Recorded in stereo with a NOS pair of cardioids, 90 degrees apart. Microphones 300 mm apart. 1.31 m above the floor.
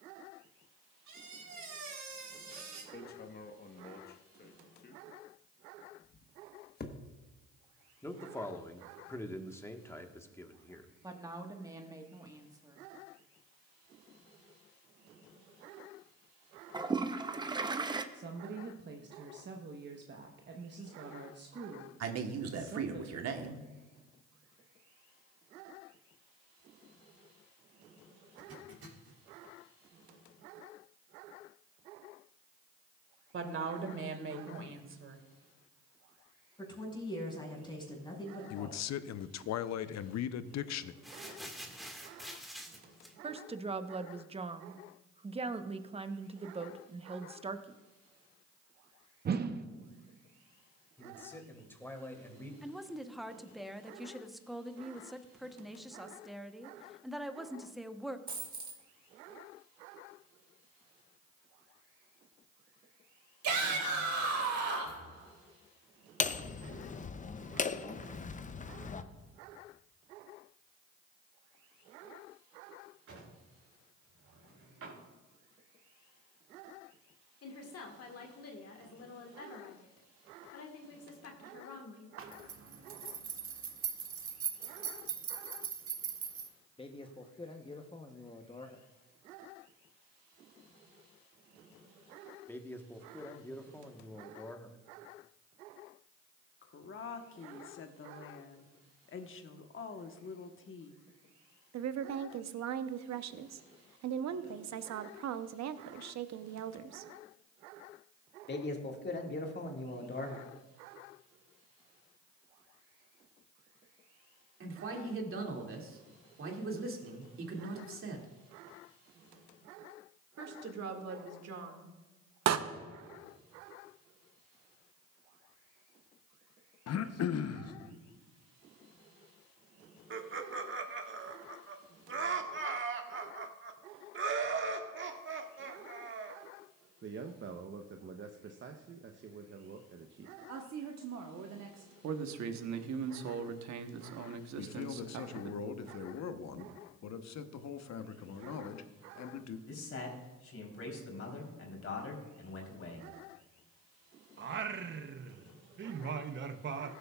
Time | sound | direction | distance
1.1 | a squeak | 70° right | 3.5 m
2.9 | hammering | 30° left | 1.1 m
8.0 | a man speaking | 10° left | 1.3 m
11.0 | a woman speaking | 10° right | 1.4 m
16.7 | a toilet flushing | 15° right | 0.6 m
18.1 | a woman speaking | 35° right | 1.0 m
22.0 | a man speaking | 60° right | 1.2 m
28.4 | a zipper | 55° right | 4.5 m
33.3 | a woman speaking | 45° right | 1.8 m
36.6 | a woman speaking | 15° left | 5 m
38.5 | a man speaking | 60° left | 0.6 m
41.0 | crumpling | straight ahead | 1.7 m
43.2 | a woman speaking | 20° right | 0.9 m
49.2 | a whoosh | 35° right | 0.7 m
51.0 | a man speaking | 5° left | 2.5 m
52.6 | a woman speaking | straight ahead | 0.9 m
58.3 | a dropped coin | 30° right | 2 m
63.4 | a shout | 70° right | 4 m
66.2 | hammering | 25° left | 0.6 m
73.1 | a drawer | 50° right | 5 m
77.4 | a woman speaking | 55° left | 1.6 m
82.2 | a zipper | 50° right | 1.3 m
86.8 | a man speaking | 15° left | 0.9 m
92.5 | a man speaking | 5° left | 1.2 m
96.6 | a woman speaking | 45° left | 1.2 m
101.7 | a woman speaking | 65° right | 0.8 m
108.5 | a man speaking | 35° left | 1.9 m
114.6 | a man speaking | 45° right | 2.5 m
120.4 | a woman speaking | 55° right | 2 m
122.5 | a door slam | 60° right | 0.8 m
126.9 | throat clearing | 55° left | 0.7 m
130.1 | laughter | 40° right | 1.4 m
137.0 | a man speaking | 40° right | 0.8 m
140.5 | a woman speaking | 65° right | 1.1 m
142.0 | a man speaking | 65° right | 1.1 m
144.6 | a man speaking | 60° left | 1.0 m
149.7 | a man speaking | 45° left | 3.5 m
154.4 | singing | 40° right | 0.7 m